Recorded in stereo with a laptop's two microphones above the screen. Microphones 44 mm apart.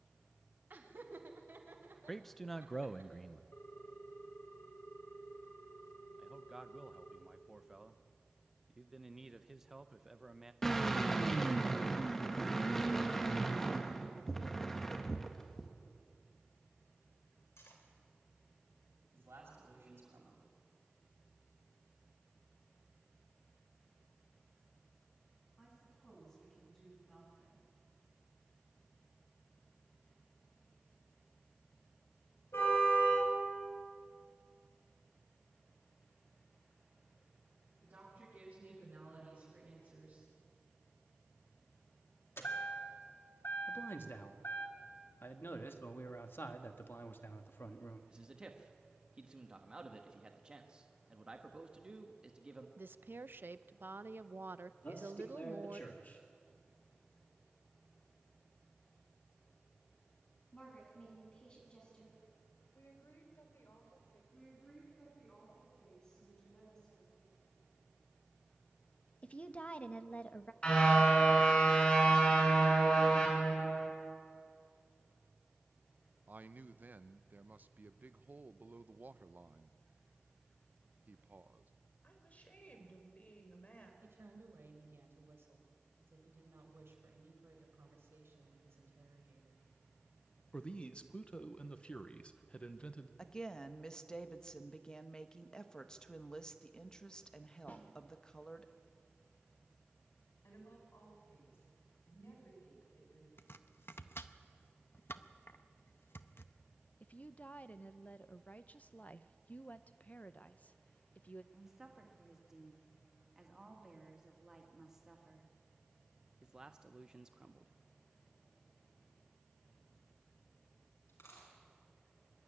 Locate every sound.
0.7 s laughter: 50° right (ahead or behind), 1.7 m; by 3.1 s 70° right (ahead or behind), 5.5 m
2.1 s a man speaking: 5° left (ahead or behind), 0.7 m
3.5 s a ringtone: 60° left (ahead or behind), 2 m
6.2 s a man speaking: 10° right (ahead or behind), 1.0 m
10.6 s a drill: 5° left (ahead or behind), 1.8 m
17.6 s cutlery clinking: 85° left, 2.5 m
19.1 s a man speaking: 85° right, 6 m
25.6 s a woman speaking: 10° left (ahead or behind), 9 m
32.5 s a car horn: 85° left, 9.5 m
37.8 s a woman speaking: 35° right (ahead or behind), 8 m
42.4 s a chime: 70° left (ahead or behind), 2 m
43.7 s a man speaking: 65° left (ahead or behind), 1.3 m
48.1 s a man speaking: 20° right (ahead or behind), 1.1 m
52.8 s a woman speaking: 55° right (ahead or behind), 0.6 m
54.8 s a man speaking: 45° left (ahead or behind), 2.5 m
60.5 s a woman speaking: 20° left (ahead or behind), 10 m
62.7 s a woman speaking: 70° left (ahead or behind), 3.5 m
64.3 s a woman speaking: 20° left (ahead or behind), 9 m
69.2 s a woman speaking: 30° left (ahead or behind), 1.2 m
70.6 s a car horn: 25° left (ahead or behind), 6 m
76.3 s a man speaking: 45° right (ahead or behind), 0.6 m
82.0 s a woman speaking: 35° left (ahead or behind), 4.5 m
84.0 s a woman speaking: 75° right (ahead or behind), 4 m
90.5 s a man speaking: 25° left (ahead or behind), 0.9 m
93.2 s a woman speaking: 15° left (ahead or behind), 1.3 m
97.7 s a snare drum: 45° left (ahead or behind), 1.7 m
100.4 s a woman speaking: 80° left, 7 m
103.4 s chopping: 65° left (ahead or behind), 0.7 m
107.0 s a woman speaking: 40° left (ahead or behind), 0.6 m
111.5 s a woman speaking: 10° right (ahead or behind), 1.9 m
116.4 s a man speaking: 20° right (ahead or behind), 0.7 m
121.1 s a dropped coin: 80° left, 5 m